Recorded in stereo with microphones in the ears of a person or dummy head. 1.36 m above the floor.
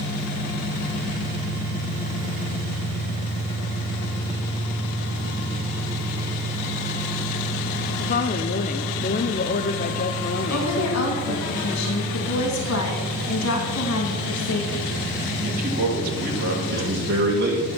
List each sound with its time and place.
8.0 s a woman speaking: 35° left (ahead or behind), 0.5 m
10.5 s a woman speaking: 80° left, 2.5 m
15.4 s a man speaking: 50° right (ahead or behind), 2 m
16.7 s a man speaking: 60° right (ahead or behind), 1.7 m